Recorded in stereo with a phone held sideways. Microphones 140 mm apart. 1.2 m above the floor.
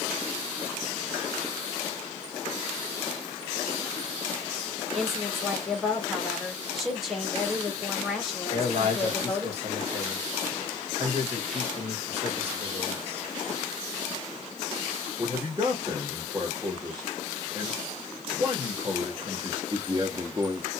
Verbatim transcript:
Incidents like the above, however, should change every lukewarm rationing as compared to motive. Hundreds of people need the service of the Lord. What have you got then? Inquired Porthos. And why do you call it a transit if you have been going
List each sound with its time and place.
4.9 s a woman speaking: centre (ahead or behind), 1.5 m
8.5 s a man speaking: 45° right (ahead or behind), 1.5 m
15.2 s a man speaking: 25° right (ahead or behind), 2 m
19.7 s a man speaking: 30° right (ahead or behind), 0.7 m